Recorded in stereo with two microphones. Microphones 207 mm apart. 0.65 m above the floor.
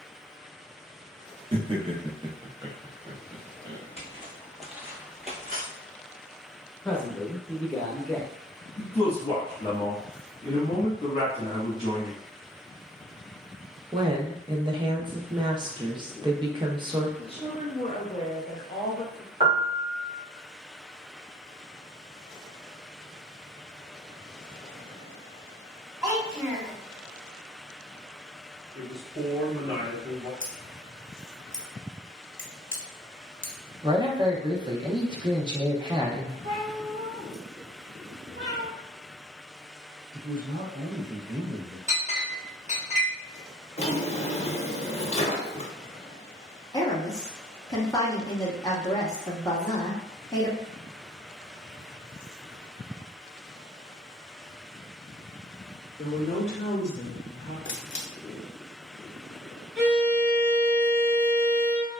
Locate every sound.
1.5 s laughter: 25° right (ahead or behind), 0.9 m; by 3.8 s 5° left (ahead or behind), 1.2 m
4.0 s footsteps: 35° left (ahead or behind), 0.8 m; by 5.7 s 45° right (ahead or behind), 0.9 m
6.8 s a man speaking: 5° left (ahead or behind), 0.9 m
8.8 s a man speaking: 15° left (ahead or behind), 1.1 m
13.9 s a woman speaking: 20° right (ahead or behind), 0.6 m
17.2 s a woman speaking: 25° left (ahead or behind), 0.7 m
19.4 s a piano: 30° right (ahead or behind), 1.2 m
26.0 s a child speaking: 15° right (ahead or behind), 1.2 m
28.7 s a man speaking: 15° right (ahead or behind), 1.6 m
30.4 s scissors: 70° left (ahead or behind), 0.7 m
33.8 s a man speaking: 20° right (ahead or behind), 0.6 m
36.4 s a cat meowing: 65° right (ahead or behind), 1.4 m
40.1 s a man speaking: 40° right (ahead or behind), 0.6 m
41.9 s a clink: 35° left (ahead or behind), 0.8 m
43.8 s a drawer: 30° left (ahead or behind), 0.6 m
46.7 s a woman speaking: 15° left (ahead or behind), 0.8 m
56.0 s a woman speaking: 40° left (ahead or behind), 0.8 m
57.6 s a camera shutter: 60° left (ahead or behind), 0.5 m
59.8 s a violin: centre (ahead or behind), 1.6 m